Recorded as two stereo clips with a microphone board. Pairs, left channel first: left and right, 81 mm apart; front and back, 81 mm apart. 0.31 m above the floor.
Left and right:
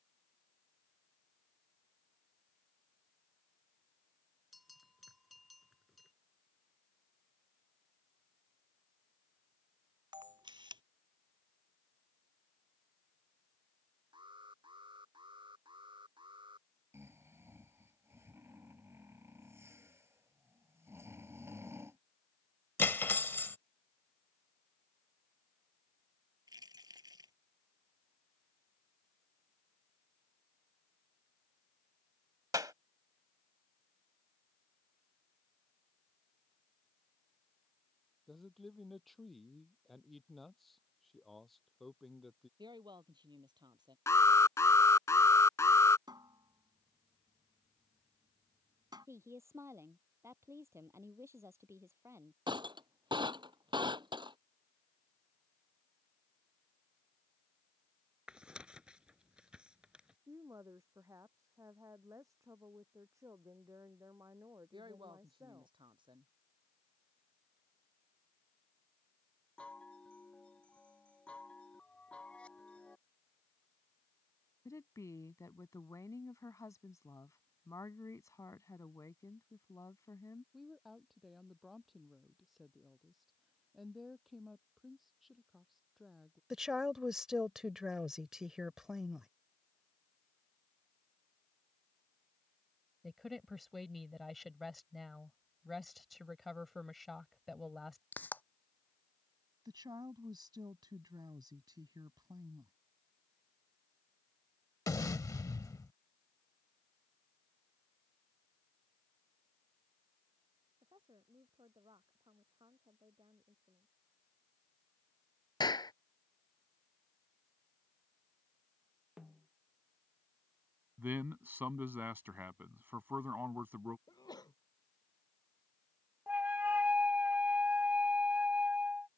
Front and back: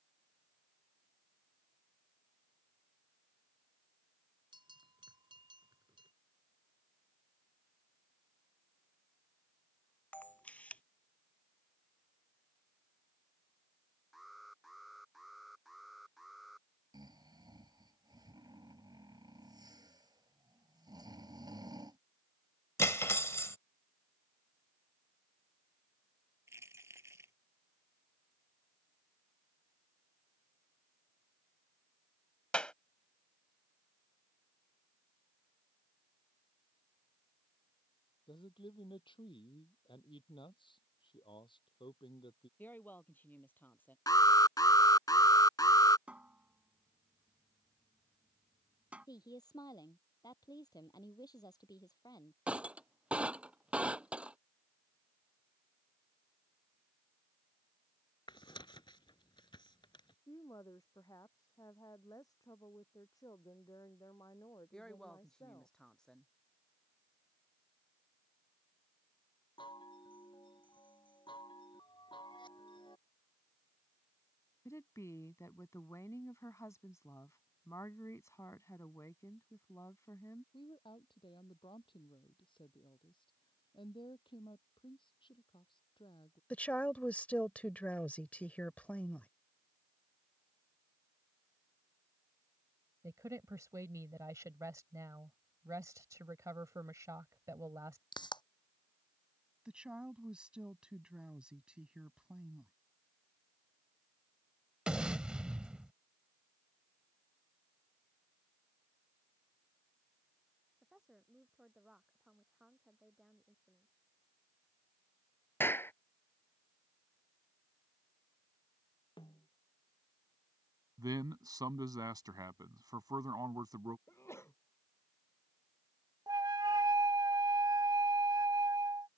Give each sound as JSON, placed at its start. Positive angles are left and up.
{"t": 4.5, "sound": "a bell", "azimuth_deg": 180}
{"t": 10.1, "sound": "a camera shutter", "azimuth_deg": -75}
{"t": 14.1, "sound": "an alarm", "azimuth_deg": -90}
{"t": 16.9, "sound": "snoring", "azimuth_deg": -150}
{"t": 22.8, "sound": "cutlery clinking", "azimuth_deg": 40}
{"t": 26.5, "sound": "keys jangling", "azimuth_deg": -125}
{"t": 32.5, "sound": "a clap", "azimuth_deg": -75}
{"t": 38.3, "sound": "a man speaking", "azimuth_deg": 0}
{"t": 42.6, "sound": "a woman speaking", "azimuth_deg": -70}
{"t": 44.1, "sound": "an alarm", "azimuth_deg": 40}
{"t": 46.1, "sound": "a cupboard door", "azimuth_deg": -110}
{"t": 49.1, "sound": "a woman speaking", "azimuth_deg": -35}
{"t": 52.5, "sound": "breaking glass", "azimuth_deg": -105}
{"t": 58.3, "sound": "tearing paper", "azimuth_deg": -15}
{"t": 60.3, "sound": "a woman speaking", "azimuth_deg": -40}
{"t": 64.7, "sound": "a woman speaking", "azimuth_deg": -80}
{"t": 69.6, "sound": "a chime", "azimuth_deg": 15}
{"t": 74.7, "sound": "a woman speaking", "azimuth_deg": 45}
{"t": 80.5, "sound": "a woman speaking", "azimuth_deg": 0}
{"t": 86.5, "sound": "a woman speaking", "azimuth_deg": -20}
{"t": 93.0, "sound": "a woman speaking", "azimuth_deg": 180}
{"t": 98.1, "sound": "a pop", "azimuth_deg": 20}
{"t": 99.7, "sound": "a woman speaking", "azimuth_deg": -105}
{"t": 104.9, "sound": "an explosion", "azimuth_deg": 105}
{"t": 110.8, "sound": "a woman speaking", "azimuth_deg": -95}
{"t": 115.6, "sound": "a clap", "azimuth_deg": 60}
{"t": 119.2, "sound": "a snare drum", "azimuth_deg": -10}
{"t": 121.0, "sound": "a man speaking", "azimuth_deg": -150}
{"t": 124.1, "sound": "a sneeze", "azimuth_deg": 55}
{"t": 126.3, "sound": "a flute", "azimuth_deg": -155}